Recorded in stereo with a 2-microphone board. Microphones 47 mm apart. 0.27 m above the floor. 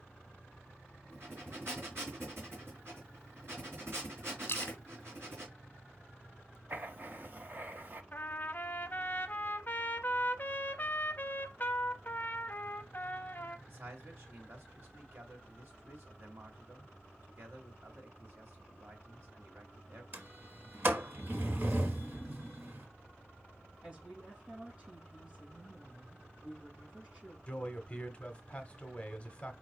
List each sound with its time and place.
1.1 s breathing: 50° right (ahead or behind), 3 m
4.5 s a splash: 50° left (ahead or behind), 0.7 m
6.7 s writing: 40° right (ahead or behind), 0.6 m
8.1 s a trumpet: 40° left (ahead or behind), 0.6 m
13.7 s a man speaking: 50° right (ahead or behind), 1.8 m
20.1 s a sliding door: 45° right (ahead or behind), 1.1 m
23.8 s a woman speaking: 20° right (ahead or behind), 4 m
27.5 s a man speaking: 25° left (ahead or behind), 0.9 m